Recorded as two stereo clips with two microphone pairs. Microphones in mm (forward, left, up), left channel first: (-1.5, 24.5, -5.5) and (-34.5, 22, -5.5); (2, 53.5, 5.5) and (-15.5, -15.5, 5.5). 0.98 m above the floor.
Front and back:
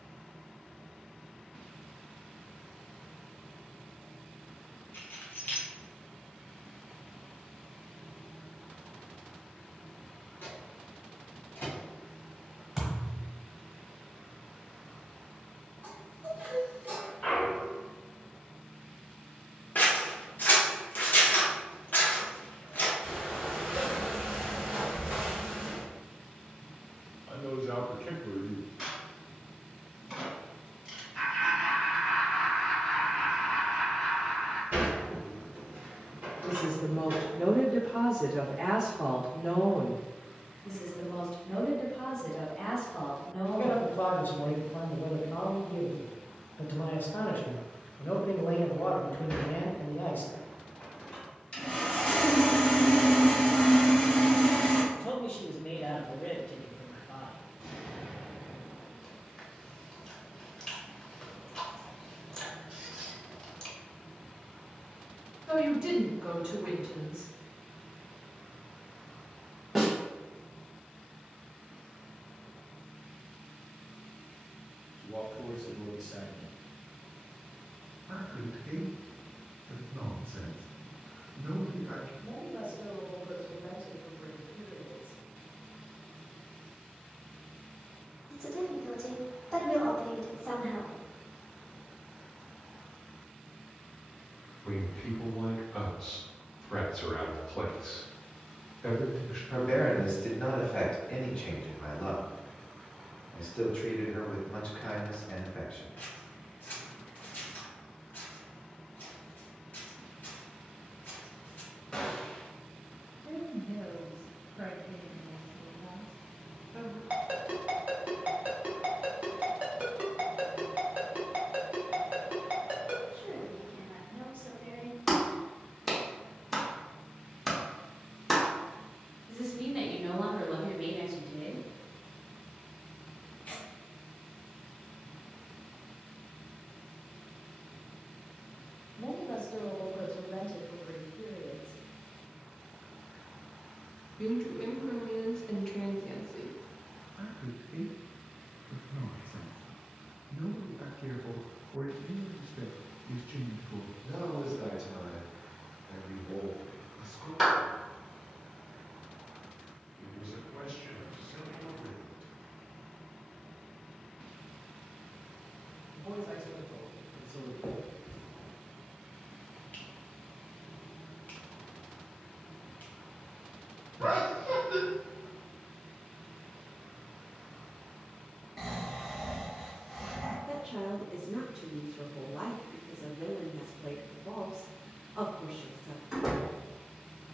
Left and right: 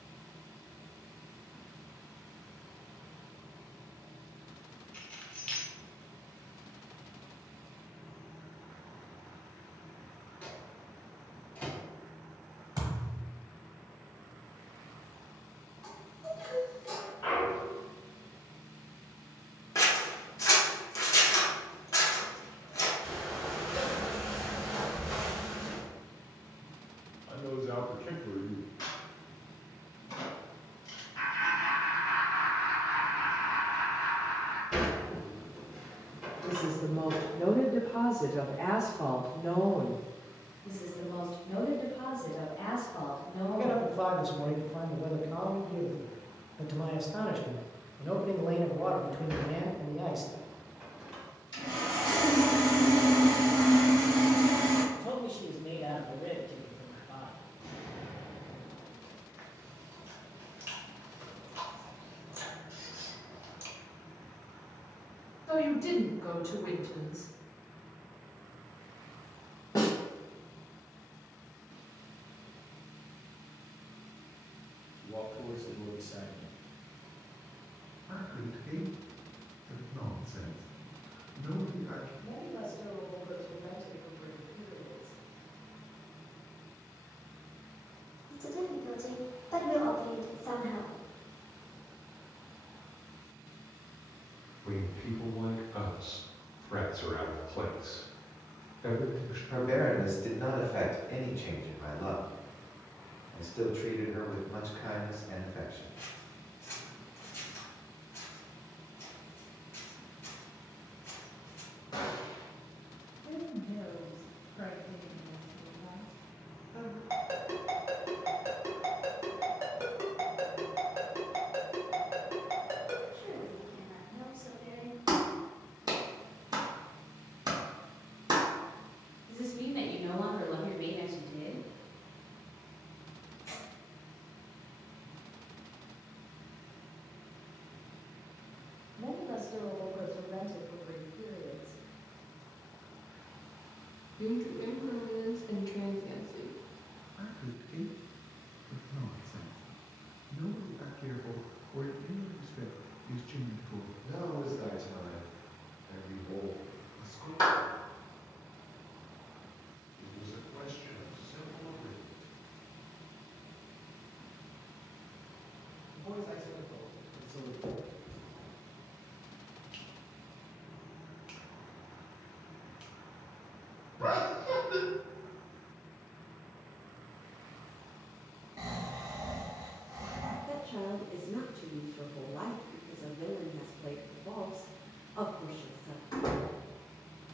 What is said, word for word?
My nose out particularly. This is the most noted deposit of asphalt known. This is the most noted deposit of asphalt known. I got up at five this morning to find the weather calm and beautiful. But to my astonishment, an opening lane of water between the dam and the ice. She told me she was made out of a rib taken from my body. So you didn't go to Winton's? She walked towards the door beside me. Margaret hates that nonsense. Nobody actually... Many of us know holdouts were rented for brief periods. It's a difficulty, but we'll obviate it somehow. Between people like us, threats are out of place. Her barrenness did not affect any change in my love. I still treated her with much kindness and affection. Hidden Hills, cried David Nancy at last. Oh. Surely you cannot know so very... Does this mean that you no longer love your maid as you did? Many Bustelo holdouts were rented for brief periods. Due to impermanence and transiency. Margaret hates that nonsense. Nobody are careful, or in any respect is changeful. Now is thy time, and behold, a score. It was a question of simple arithmetic. The boys iced my boat, and so did the others. That child is not to lose her whole life because a villain has played her false. Of course she'll suffer.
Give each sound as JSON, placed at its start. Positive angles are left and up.
{"t": 4.9, "sound": "keys jangling", "azimuth_deg": 5, "distance_m": 0.6}
{"t": 10.4, "sound": "a microwave", "azimuth_deg": 10, "distance_m": 0.5}
{"t": 12.8, "sound": "a thud", "azimuth_deg": -95, "distance_m": 1.1}
{"t": 15.8, "sound": "a chime", "azimuth_deg": 160, "distance_m": 1.3}
{"t": 17.2, "sound": "a clunk", "azimuth_deg": 45, "distance_m": 1.1}
{"t": 19.8, "sound": "scissors", "azimuth_deg": 35, "distance_m": 0.6}
{"t": 23.0, "sound": "breathing", "azimuth_deg": 165, "distance_m": 1.3}
{"t": 27.3, "sound": "a man speaking", "azimuth_deg": 85, "distance_m": 1.3}
{"t": 28.8, "sound": "a crack", "azimuth_deg": 100, "distance_m": 1.9}
{"t": 31.1, "sound": "laughter", "azimuth_deg": 80, "distance_m": 1.3}
{"t": 34.7, "sound": "a sliding door", "azimuth_deg": 165, "distance_m": 1.3}
{"t": 36.5, "sound": "a woman speaking", "azimuth_deg": 110, "distance_m": 1.0}
{"t": 40.6, "sound": "a woman speaking", "azimuth_deg": 85, "distance_m": 1.2}
{"t": 43.5, "sound": "a man speaking", "azimuth_deg": -15, "distance_m": 0.6}
{"t": 49.3, "sound": "a sliding door", "azimuth_deg": -30, "distance_m": 0.9}
{"t": 51.5, "sound": "sawing", "azimuth_deg": 65, "distance_m": 1.2}
{"t": 54.9, "sound": "a man speaking", "azimuth_deg": 70, "distance_m": 0.8}
{"t": 57.6, "sound": "an explosion", "azimuth_deg": 90, "distance_m": 1.6}
{"t": 59.0, "sound": "chewing", "azimuth_deg": -60, "distance_m": 0.7}
{"t": 62.7, "sound": "a squeak", "azimuth_deg": -145, "distance_m": 1.1}
{"t": 65.5, "sound": "a woman speaking", "azimuth_deg": 120, "distance_m": 1.2}
{"t": 69.8, "sound": "a snare drum", "azimuth_deg": 100, "distance_m": 0.9}
{"t": 75.0, "sound": "a man speaking", "azimuth_deg": 100, "distance_m": 1.9}
{"t": 78.1, "sound": "a man speaking", "azimuth_deg": 175, "distance_m": 1.3}
{"t": 82.2, "sound": "a woman speaking", "azimuth_deg": 150, "distance_m": 1.4}
{"t": 88.3, "sound": "a woman speaking", "azimuth_deg": 90, "distance_m": 1.5}
{"t": 94.6, "sound": "a man speaking", "azimuth_deg": 85, "distance_m": 1.3}
{"t": 99.5, "sound": "a man speaking", "azimuth_deg": 45, "distance_m": 1.0}
{"t": 106.0, "sound": "scissors", "azimuth_deg": 25, "distance_m": 1.4}
{"t": 111.9, "sound": "a gunshot", "azimuth_deg": 75, "distance_m": 0.6}
{"t": 113.2, "sound": "a woman speaking", "azimuth_deg": 105, "distance_m": 0.6}
{"t": 117.1, "sound": "a ringtone", "azimuth_deg": -150, "distance_m": 0.6}
{"t": 123.1, "sound": "a woman speaking", "azimuth_deg": -165, "distance_m": 0.9}
{"t": 125.1, "sound": "a clap", "azimuth_deg": -85, "distance_m": 0.5}
{"t": 129.3, "sound": "a woman speaking", "azimuth_deg": 110, "distance_m": 1.5}
{"t": 133.4, "sound": "tearing paper", "azimuth_deg": 45, "distance_m": 0.6}
{"t": 139.0, "sound": "a woman speaking", "azimuth_deg": -45, "distance_m": 0.7}
{"t": 144.2, "sound": "a woman speaking", "azimuth_deg": 75, "distance_m": 0.7}
{"t": 147.2, "sound": "a man speaking", "azimuth_deg": 155, "distance_m": 0.6}
{"t": 154.0, "sound": "a man speaking", "azimuth_deg": 105, "distance_m": 1.5}
{"t": 157.4, "sound": "a clap", "azimuth_deg": 95, "distance_m": 1.6}
{"t": 160.0, "sound": "a man speaking", "azimuth_deg": 155, "distance_m": 1.2}
{"t": 165.9, "sound": "a man speaking", "azimuth_deg": 145, "distance_m": 0.9}
{"t": 167.6, "sound": "a finger snap", "azimuth_deg": -25, "distance_m": 0.6}
{"t": 174.0, "sound": "laughter", "azimuth_deg": 145, "distance_m": 1.4}
{"t": 178.6, "sound": "snoring", "azimuth_deg": -90, "distance_m": 0.6}
{"t": 180.5, "sound": "a woman speaking", "azimuth_deg": 110, "distance_m": 1.0}
{"t": 186.1, "sound": "a door slam", "azimuth_deg": 105, "distance_m": 0.9}